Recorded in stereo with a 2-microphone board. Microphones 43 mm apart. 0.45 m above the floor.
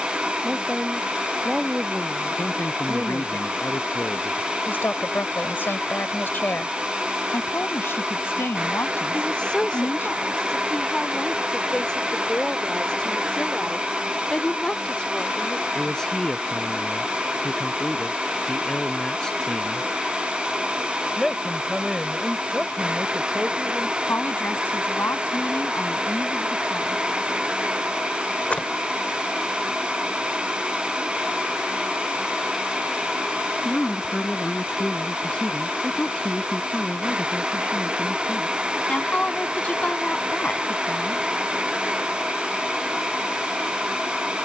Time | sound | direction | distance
0.4 | a woman speaking | 20° right (ahead or behind) | ?
2.4 | a man speaking | 65° left (ahead or behind) | ?
4.7 | a woman speaking | 55° left (ahead or behind) | ?
7.3 | a woman speaking | 65° left (ahead or behind) | ?
9.1 | a woman speaking | 20° left (ahead or behind) | ?
15.8 | a man speaking | 15° left (ahead or behind) | ?
21.2 | a woman speaking | 5° right (ahead or behind) | ?
24.1 | a woman speaking | 55° left (ahead or behind) | ?
28.4 | a splash | 30° left (ahead or behind) | ?
33.6 | a woman speaking | 25° left (ahead or behind) | ?
38.9 | a woman speaking | 30° left (ahead or behind) | ?